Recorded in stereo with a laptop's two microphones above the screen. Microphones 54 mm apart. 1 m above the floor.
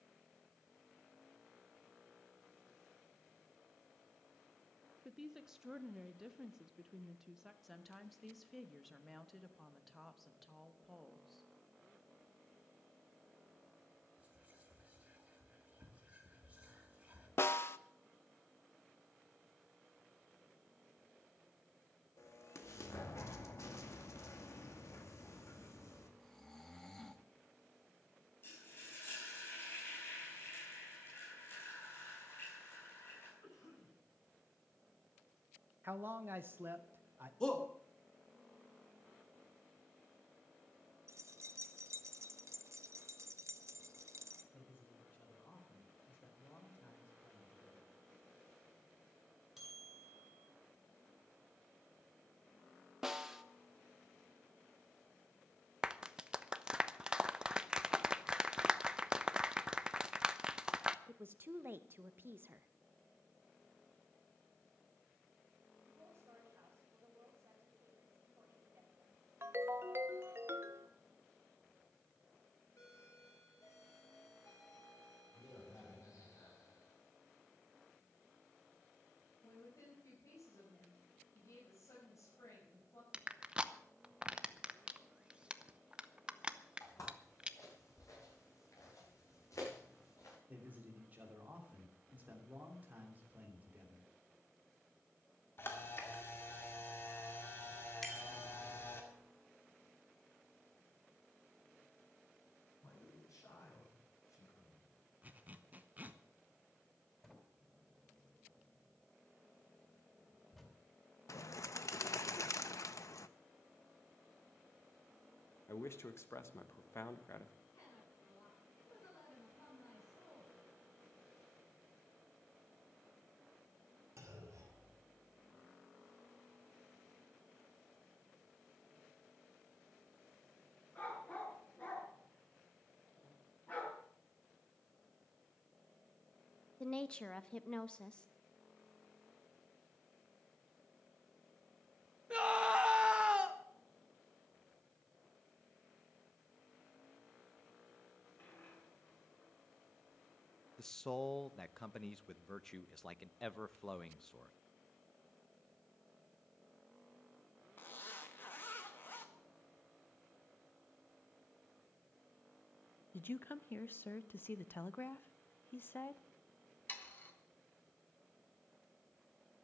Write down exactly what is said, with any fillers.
With these extraordinary differences between the two sects, sometimes these figures are mounted upon the tops of tall poles. How long I slept, I... Oh! They visited each other often and spent long times playing together. It was too late to appease her. When within a few paces of him, he gave a sudden spring and flung. They visited each other often and spent long times playing together. My little child, she cried. I wish to express my profound gratitude. The nature of hypnosis. The soul that accompanies with virtue is like an ever-flowing source. Did you come here, sir, to see the telegraph? He said.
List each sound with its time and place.
5.0 s a woman speaking: 10° right (ahead or behind), 0.7 m
7.6 s a woman speaking: centre (ahead or behind), 1.0 m
14.2 s whispering: 30° right (ahead or behind), 2 m
17.4 s a snare drum: 50° left (ahead or behind), 0.6 m
22.2 s an explosion: 65° left (ahead or behind), 2 m
26.2 s snoring: 10° left (ahead or behind), 1.3 m
28.4 s frying: 45° left (ahead or behind), 6 m
33.4 s a cough: 75° left (ahead or behind), 8.5 m
35.8 s a man speaking: 40° right (ahead or behind), 0.8 m
37.4 s a shout: 15° left (ahead or behind), 1.4 m
41.1 s keys jangling: 60° right (ahead or behind), 0.8 m
44.5 s a man speaking: 40° left (ahead or behind), 5 m
49.6 s a bell: 5° right (ahead or behind), 5.5 m
53.0 s a snare drum: 5° right (ahead or behind), 1.3 m
55.8 s a clap: 15° right (ahead or behind), 0.7 m
61.1 s a woman speaking: 40° right (ahead or behind), 0.9 m
65.8 s a woman speaking: 45° right (ahead or behind), 4.5 m
69.4 s a ringtone: 50° right (ahead or behind), 0.5 m
72.8 s a doorbell: 75° left (ahead or behind), 8 m
79.4 s a woman speaking: 80° left, 5.5 m
83.1 s crushing: 20° right (ahead or behind), 0.7 m
86.8 s footsteps: 70° left (ahead or behind), 7 m; by 90.4 s 75° left (ahead or behind), 7.5 m
90.5 s a man speaking: 35° right (ahead or behind), 3 m
95.6 s a camera shutter: 45° left (ahead or behind), 2 m
98.0 s a bicycle bell: centre (ahead or behind), 2 m
102.8 s a man speaking: 85° left, 9.5 m
105.2 s a zipper: 30° right (ahead or behind), 0.8 m
107.2 s a sliding door: 5° left (ahead or behind), 3.5 m
111.3 s a bird: 75° left (ahead or behind), 0.7 m
115.7 s a man speaking: 55° left (ahead or behind), 1.1 m
117.7 s a woman speaking: 70° left (ahead or behind), 9 m
124.2 s a clunk: 65° right (ahead or behind), 4.5 m
130.9 s a dog barking: 35° left (ahead or behind), 4.5 m
136.8 s a woman speaking: 20° left (ahead or behind), 1.0 m
142.3 s a scream: 20° right (ahead or behind), 1.4 m
148.4 s a dropped coin: 45° left (ahead or behind), 5.5 m
150.8 s a man speaking: 10° left (ahead or behind), 0.6 m
157.8 s a zipper: 40° left (ahead or behind), 1.5 m
163.1 s a woman speaking: 40° left (ahead or behind), 0.5 m
166.9 s sawing: 40° left (ahead or behind), 2.5 m